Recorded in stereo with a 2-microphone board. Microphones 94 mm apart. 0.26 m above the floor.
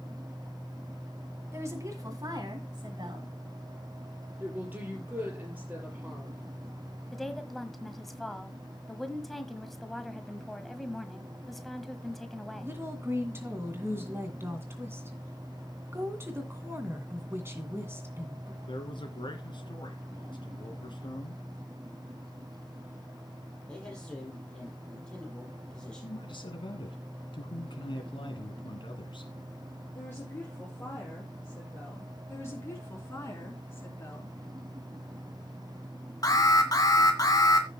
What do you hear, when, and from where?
1.5 s a woman speaking: 30° right (ahead or behind), 2 m; by 3.3 s 50° right (ahead or behind), 2 m
4.4 s a woman speaking: 20° right (ahead or behind), 5 m
7.1 s a woman speaking: centre (ahead or behind), 1.3 m
12.6 s a woman speaking: 25° right (ahead or behind), 2.5 m
18.6 s a man speaking: 60° left (ahead or behind), 3 m
23.7 s a man speaking: 10° left (ahead or behind), 7 m
26.0 s a man speaking: 65° left (ahead or behind), 2 m
29.9 s a woman speaking: 20° left (ahead or behind), 7.5 m
32.3 s a woman speaking: 30° left (ahead or behind), 3.5 m
36.2 s an alarm: 40° left (ahead or behind), 1.9 m